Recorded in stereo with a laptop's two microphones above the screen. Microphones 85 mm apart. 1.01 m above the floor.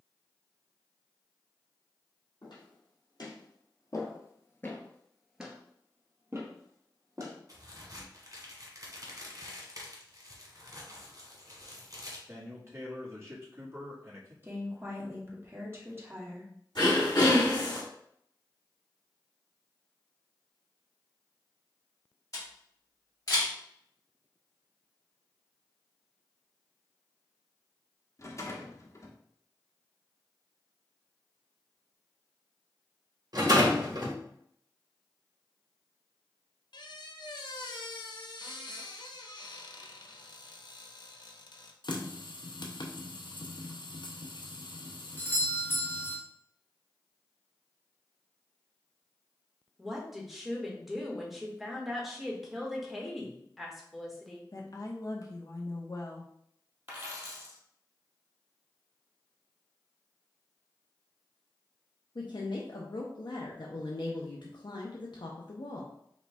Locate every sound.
2.4 s footsteps: 65° left (ahead or behind), 2.5 m; by 7.3 s 45° right (ahead or behind), 2.5 m
7.5 s a crack: 50° right (ahead or behind), 1.3 m
12.3 s a man speaking: 30° right (ahead or behind), 1.6 m
14.4 s a woman speaking: 30° right (ahead or behind), 1.6 m
16.8 s throat clearing: 65° left (ahead or behind), 2.5 m
22.3 s a camera shutter: 45° left (ahead or behind), 2 m
28.2 s a rattle: 40° left (ahead or behind), 0.9 m
33.3 s a rattle: 55° right (ahead or behind), 1.6 m
36.7 s a squeak: 65° left (ahead or behind), 0.6 m
41.8 s a running tap: 70° left (ahead or behind), 0.6 m
45.2 s a doorbell: 25° left (ahead or behind), 0.8 m
49.8 s a woman speaking: 5° right (ahead or behind), 1.3 m
54.5 s a woman speaking: 45° left (ahead or behind), 0.9 m
56.9 s a dropped coin: 25° right (ahead or behind), 1.7 m
62.1 s a woman speaking: 65° left (ahead or behind), 0.6 m